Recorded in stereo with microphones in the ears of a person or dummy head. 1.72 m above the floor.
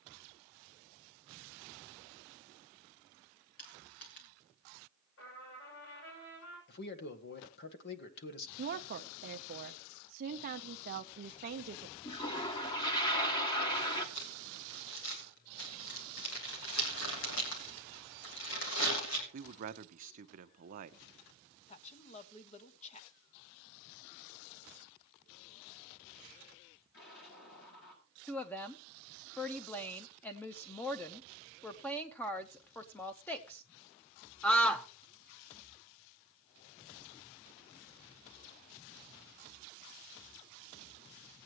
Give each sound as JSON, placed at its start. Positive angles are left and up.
{"t": 3.6, "sound": "crushing", "side_deg": 45, "distance_m": 2.0}
{"t": 5.2, "sound": "a trumpet", "side_deg": 55, "distance_m": 6.5}
{"t": 6.7, "sound": "a man speaking", "side_deg": 65, "distance_m": 1.6}
{"t": 8.6, "sound": "a woman speaking", "side_deg": -35, "distance_m": 0.6}
{"t": 12.0, "sound": "a toilet flushing", "side_deg": 20, "distance_m": 1.2}
{"t": 14.2, "sound": "crumpling", "side_deg": 80, "distance_m": 3.0}
{"t": 19.3, "sound": "a man speaking", "side_deg": -45, "distance_m": 0.7}
{"t": 21.7, "sound": "a woman speaking", "side_deg": 40, "distance_m": 1.4}
{"t": 26.9, "sound": "an explosion", "side_deg": 70, "distance_m": 6.0}
{"t": 28.3, "sound": "a woman speaking", "side_deg": 10, "distance_m": 0.8}
{"t": 34.4, "sound": "a scream", "side_deg": 5, "distance_m": 0.8}